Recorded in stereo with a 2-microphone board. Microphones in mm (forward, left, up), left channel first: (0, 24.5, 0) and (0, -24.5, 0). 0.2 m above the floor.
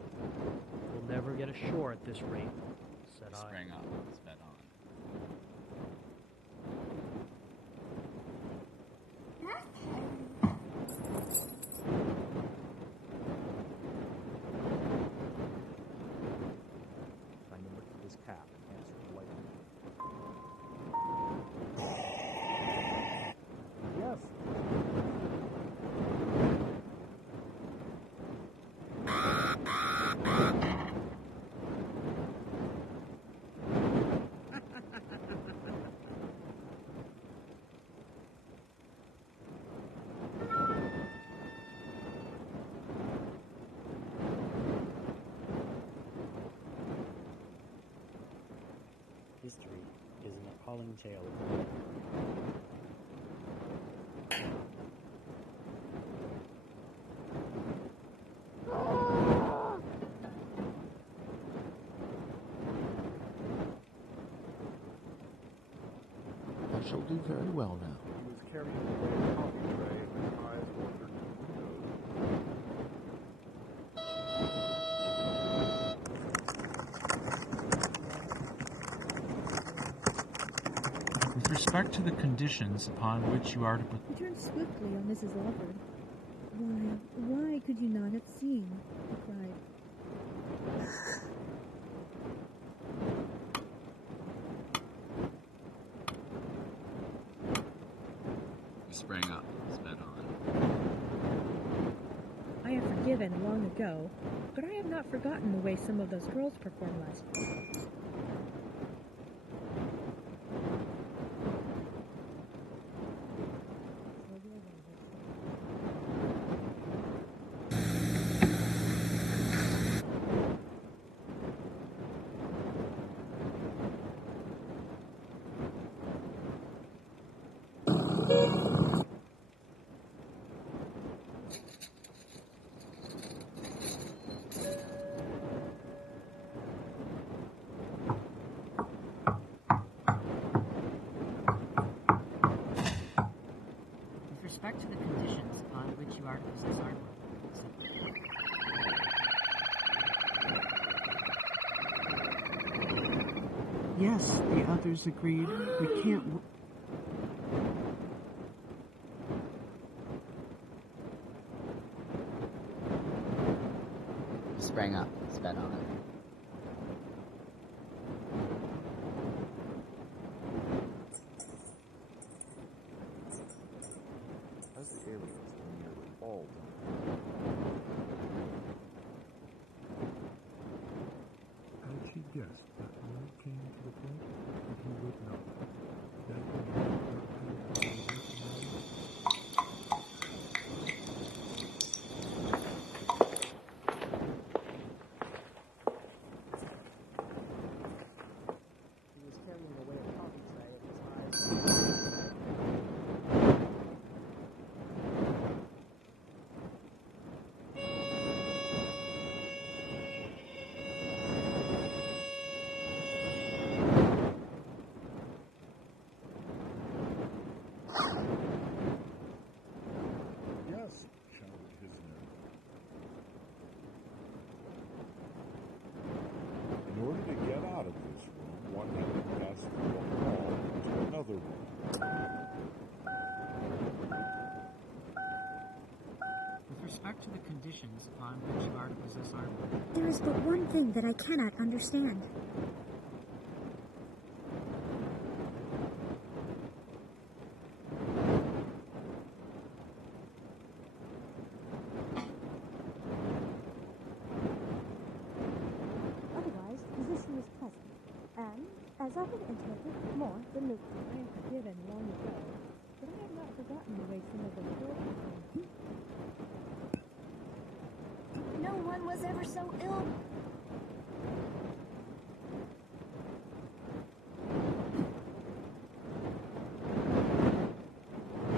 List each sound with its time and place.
0.9 s a man speaking: 5° left (ahead or behind)
3.3 s a man speaking: 20° right (ahead or behind)
9.4 s a child speaking: 45° left (ahead or behind)
10.9 s keys jangling: 50° right (ahead or behind)
17.5 s a man speaking: 10° left (ahead or behind)
20.0 s a piano: 70° right (ahead or behind)
21.8 s a shout: 60° left (ahead or behind)
23.9 s a man speaking: 80° right
29.1 s an alarm: 30° right (ahead or behind)
30.6 s dishes clattering: 35° right (ahead or behind)
34.5 s laughter: 50° left (ahead or behind)
40.4 s a flute: 25° left (ahead or behind)
49.4 s a man speaking: 50° left (ahead or behind)
54.3 s a clap: 40° left (ahead or behind)
58.7 s a scream: 30° left (ahead or behind)
60.0 s tapping: 30° left (ahead or behind)
66.7 s a man speaking: 25° left (ahead or behind)
68.2 s a man speaking: 50° right (ahead or behind)
74.0 s a violin: 10° left (ahead or behind)
76.0 s typing on a keyboard: 85° right
81.3 s a man speaking: 25° left (ahead or behind)
84.1 s a woman speaking: 45° left (ahead or behind)
90.8 s a gasp: 60° left (ahead or behind)
93.5 s a clunk: 30° left (ahead or behind)
98.9 s a man speaking: 20° left (ahead or behind)
102.6 s a woman speaking: 30° right (ahead or behind)
107.3 s a chime: 55° right (ahead or behind)
114.1 s a woman speaking: 75° right (ahead or behind)
117.7 s a zipper: 5° right (ahead or behind)
127.9 s a car horn: 70° left (ahead or behind)
131.5 s cutlery clinking: 25° left (ahead or behind)
134.6 s a bell: 35° right (ahead or behind)
138.1 s knocking: 30° right (ahead or behind)
142.8 s a whoosh: 10° right (ahead or behind)
144.3 s a man speaking: 35° left (ahead or behind)
147.8 s a bird: 80° right
154.0 s a woman speaking: 40° right (ahead or behind)
155.4 s breathing: 40° right (ahead or behind)
164.6 s a man speaking: 25° left (ahead or behind)
171.1 s cutlery clinking: 85° left
174.8 s a man speaking: 75° right (ahead or behind)
181.8 s a man speaking: 55° left (ahead or behind)
187.8 s dripping: 20° left (ahead or behind)
192.5 s footsteps: 55° left (ahead or behind); by 198.6 s 55° right (ahead or behind)
199.2 s a man speaking: 65° left (ahead or behind)
201.3 s a doorbell: 30° right (ahead or behind)
207.8 s a violin: 15° right (ahead or behind)
217.9 s a zipper: 85° right
220.6 s a man speaking: 60° left (ahead or behind)
226.9 s a man speaking: 45° right (ahead or behind)
231.9 s a chime: 65° right (ahead or behind)
236.7 s a man speaking: 35° left (ahead or behind)
239.9 s a woman speaking: 65° left (ahead or behind)
252.2 s a snare drum: 15° right (ahead or behind)
256.4 s a woman speaking: 60° right (ahead or behind)
261.1 s a woman speaking: 45° right (ahead or behind)
265.5 s a pop: 65° right (ahead or behind)
268.6 s a woman speaking: 5° left (ahead or behind)
274.9 s a whoosh: 35° right (ahead or behind)